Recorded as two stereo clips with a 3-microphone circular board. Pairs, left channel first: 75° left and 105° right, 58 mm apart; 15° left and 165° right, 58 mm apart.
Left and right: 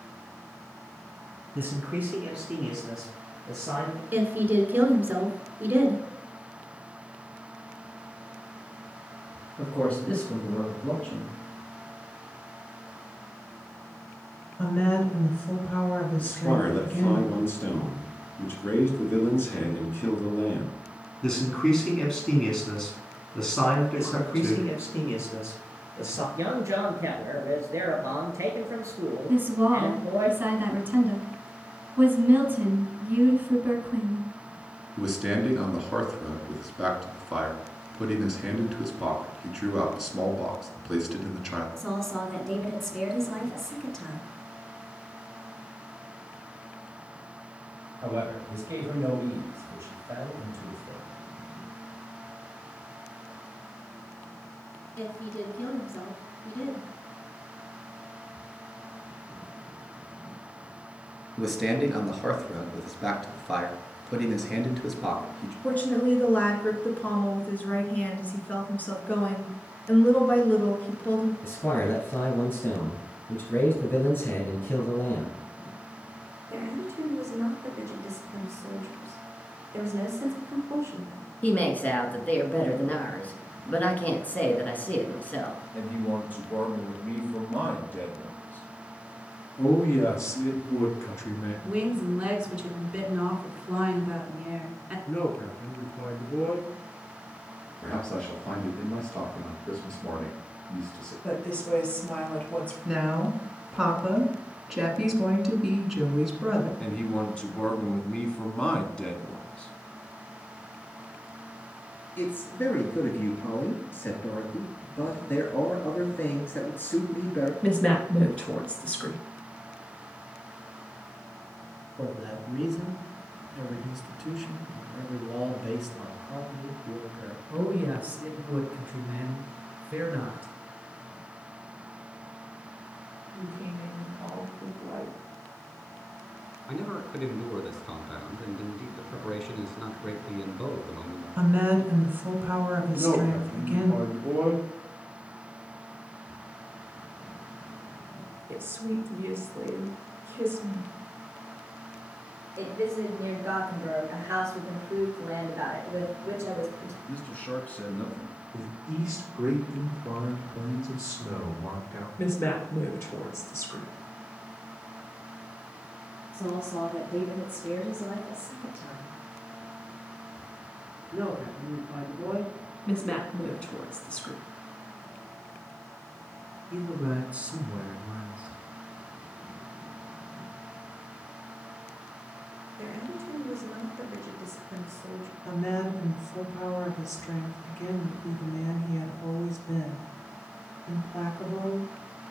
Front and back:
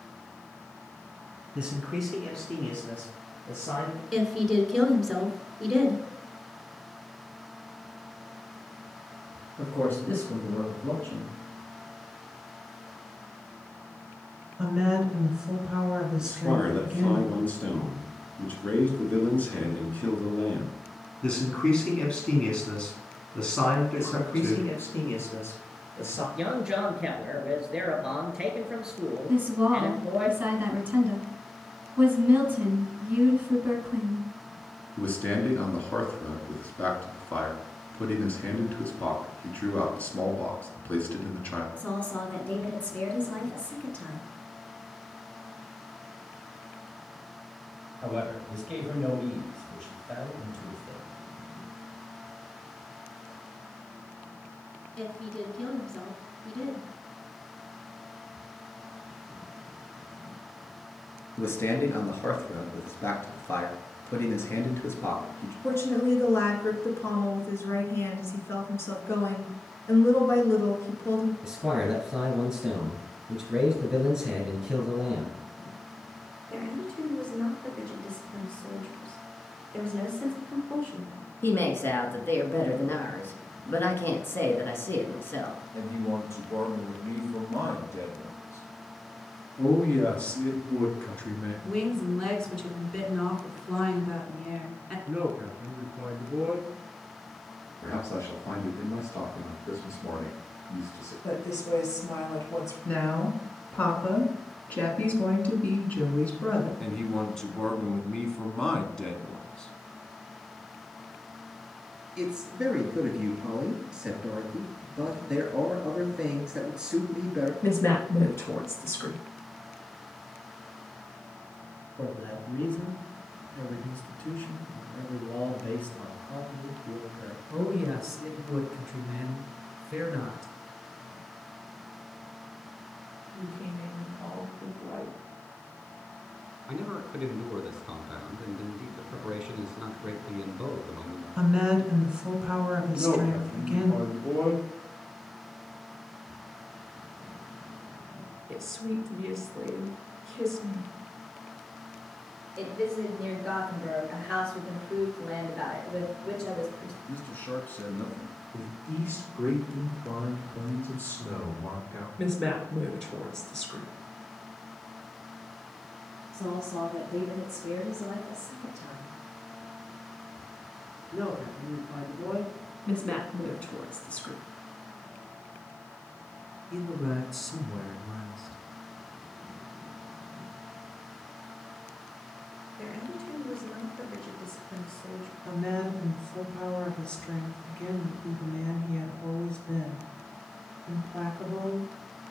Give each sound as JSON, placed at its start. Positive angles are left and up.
{"t": 1.6, "sound": "a man speaking", "azimuth_deg": -110, "distance_m": 1.5}
{"t": 4.1, "sound": "a woman speaking", "azimuth_deg": -75, "distance_m": 1.4}
{"t": 9.6, "sound": "a man speaking", "azimuth_deg": 25, "distance_m": 1.9}
{"t": 14.6, "sound": "a woman speaking", "azimuth_deg": 125, "distance_m": 1.5}
{"t": 16.2, "sound": "a man speaking", "azimuth_deg": 60, "distance_m": 1.6}
{"t": 21.2, "sound": "a man speaking", "azimuth_deg": 25, "distance_m": 1.4}
{"t": 23.9, "sound": "a man speaking", "azimuth_deg": 50, "distance_m": 2.5}
{"t": 26.4, "sound": "a man speaking", "azimuth_deg": -85, "distance_m": 3.0}
{"t": 29.3, "sound": "a woman speaking", "azimuth_deg": -125, "distance_m": 1.2}
{"t": 35.0, "sound": "a man speaking", "azimuth_deg": -25, "distance_m": 1.7}
{"t": 41.8, "sound": "a woman speaking", "azimuth_deg": -5, "distance_m": 1.7}
{"t": 48.0, "sound": "a man speaking", "azimuth_deg": -65, "distance_m": 4.0}
{"t": 55.0, "sound": "a woman speaking", "azimuth_deg": 85, "distance_m": 1.4}
{"t": 61.4, "sound": "a man speaking", "azimuth_deg": -15, "distance_m": 1.9}
{"t": 65.6, "sound": "a woman speaking", "azimuth_deg": 25, "distance_m": 1.8}
{"t": 71.4, "sound": "a man speaking", "azimuth_deg": 120, "distance_m": 1.9}
{"t": 76.5, "sound": "a woman speaking", "azimuth_deg": -55, "distance_m": 3.0}
{"t": 81.4, "sound": "a woman speaking", "azimuth_deg": 30, "distance_m": 1.4}
{"t": 85.7, "sound": "a man speaking", "azimuth_deg": 25, "distance_m": 3.0}
{"t": 89.6, "sound": "a man speaking", "azimuth_deg": 70, "distance_m": 1.8}
{"t": 91.7, "sound": "a woman speaking", "azimuth_deg": -50, "distance_m": 1.8}
{"t": 95.1, "sound": "a man speaking", "azimuth_deg": 130, "distance_m": 1.8}
{"t": 97.8, "sound": "a man speaking", "azimuth_deg": 0, "distance_m": 2.5}
{"t": 101.2, "sound": "a woman speaking", "azimuth_deg": 10, "distance_m": 3.0}
{"t": 102.8, "sound": "a woman speaking", "azimuth_deg": -20, "distance_m": 1.4}
{"t": 106.8, "sound": "a man speaking", "azimuth_deg": 65, "distance_m": 1.0}
{"t": 112.2, "sound": "a man speaking", "azimuth_deg": 120, "distance_m": 3.0}
{"t": 117.6, "sound": "a woman speaking", "azimuth_deg": 15, "distance_m": 2.5}
{"t": 122.0, "sound": "a man speaking", "azimuth_deg": -20, "distance_m": 1.3}
{"t": 127.5, "sound": "a man speaking", "azimuth_deg": -90, "distance_m": 1.5}
{"t": 133.3, "sound": "a woman speaking", "azimuth_deg": -45, "distance_m": 3.5}
{"t": 136.7, "sound": "a man speaking", "azimuth_deg": 150, "distance_m": 1.0}
{"t": 141.4, "sound": "a woman speaking", "azimuth_deg": -105, "distance_m": 1.3}
{"t": 142.9, "sound": "a man speaking", "azimuth_deg": -40, "distance_m": 3.0}
{"t": 148.5, "sound": "a woman speaking", "azimuth_deg": -70, "distance_m": 1.6}
{"t": 152.6, "sound": "a woman speaking", "azimuth_deg": -60, "distance_m": 2.5}
{"t": 157.1, "sound": "a man speaking", "azimuth_deg": 30, "distance_m": 1.3}
{"t": 158.5, "sound": "a man speaking", "azimuth_deg": -25, "distance_m": 4.0}
{"t": 162.2, "sound": "a woman speaking", "azimuth_deg": 95, "distance_m": 2.5}
{"t": 166.3, "sound": "a woman speaking", "azimuth_deg": 25, "distance_m": 3.0}
{"t": 171.1, "sound": "a man speaking", "azimuth_deg": -55, "distance_m": 1.3}
{"t": 172.9, "sound": "a woman speaking", "azimuth_deg": 35, "distance_m": 1.1}
{"t": 176.7, "sound": "a man speaking", "azimuth_deg": -70, "distance_m": 1.1}
{"t": 182.8, "sound": "a woman speaking", "azimuth_deg": -65, "distance_m": 2.5}
{"t": 185.4, "sound": "a woman speaking", "azimuth_deg": 85, "distance_m": 2.0}